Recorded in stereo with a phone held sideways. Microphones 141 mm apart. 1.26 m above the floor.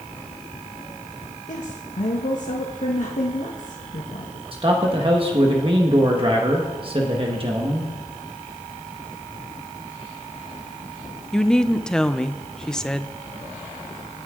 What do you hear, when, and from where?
1.5 s a woman speaking: 60° left (ahead or behind), 1.4 m
4.5 s a man speaking: 40° right (ahead or behind), 1.4 m
11.3 s a woman speaking: 5° left (ahead or behind), 0.6 m